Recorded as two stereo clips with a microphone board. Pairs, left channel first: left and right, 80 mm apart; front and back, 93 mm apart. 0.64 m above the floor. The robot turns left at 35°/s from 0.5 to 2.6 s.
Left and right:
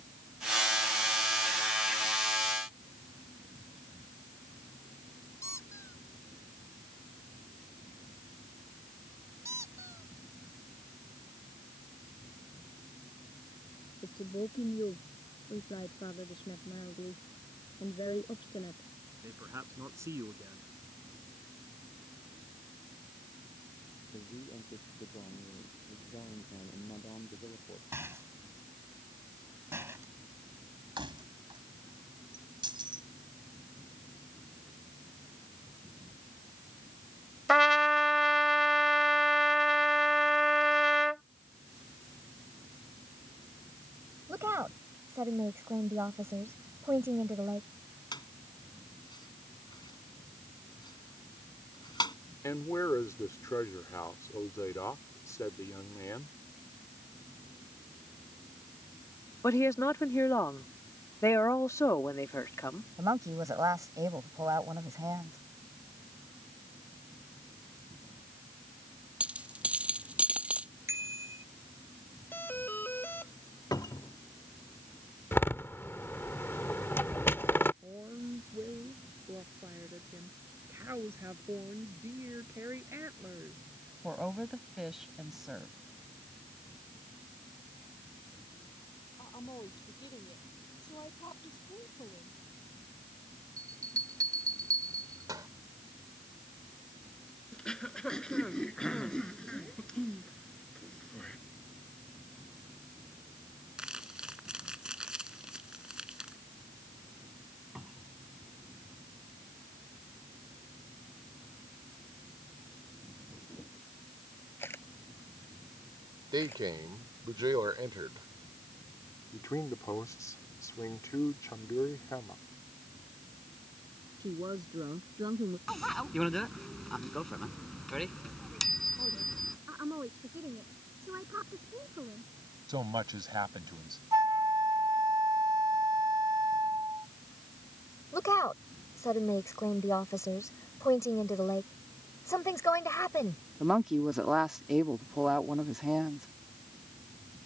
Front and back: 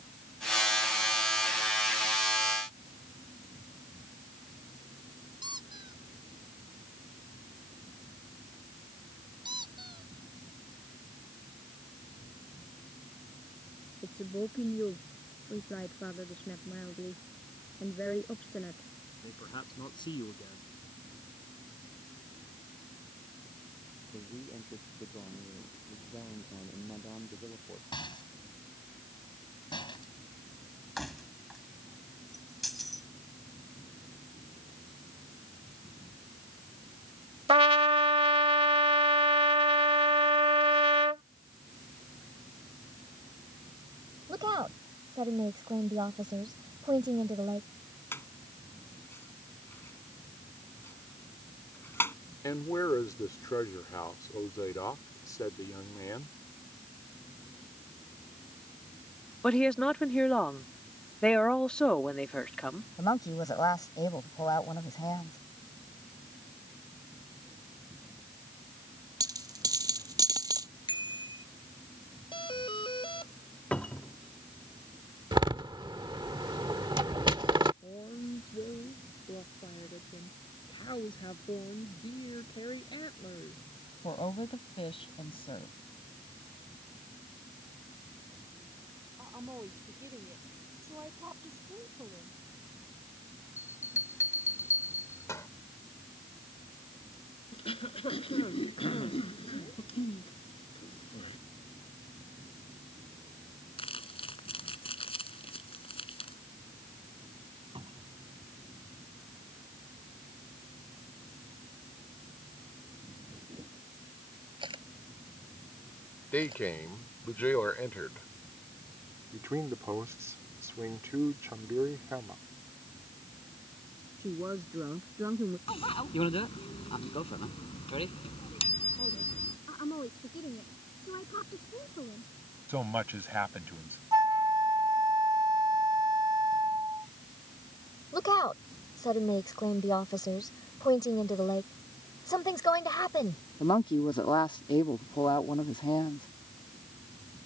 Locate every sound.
5.4 s a squeak: 145° left
9.4 s a squeak: 145° right
14.0 s a woman speaking: 75° left
19.2 s a man speaking: 35° right
24.1 s a man speaking: 75° left
27.9 s a rattle: 30° right
31.0 s keys jangling: 90° right
37.5 s a trumpet: straight behind
44.3 s a woman speaking: 145° right
48.1 s a squeak: 65° left
52.4 s a man speaking: 45° left
59.4 s a woman speaking: 75° left
63.0 s a woman speaking: 45° right
69.2 s a dropped coin: 160° right
70.9 s a bicycle bell: 35° right
72.3 s a doorbell: 25° left
73.7 s a cupboard door: 75° left
75.3 s a door slam: 150° left
77.8 s a woman speaking: 35° right
84.0 s a woman speaking: 5° right
89.2 s a woman speaking: 120° left
93.6 s a bell: 55° right
97.5 s throat clearing: 10° left
103.8 s crumpling: 10° right
107.8 s a cupboard door: 175° right
113.3 s a camera shutter: 150° left
116.3 s a man speaking: 70° right
119.3 s a man speaking: 125° left
124.2 s a woman speaking: 120° right
125.7 s a bicycle bell: 5° left
129.7 s a woman speaking: 30° right
132.7 s a man speaking: 115° right
134.1 s a flute: 130° right
138.1 s a woman speaking: 40° left
143.6 s a woman speaking: 5° right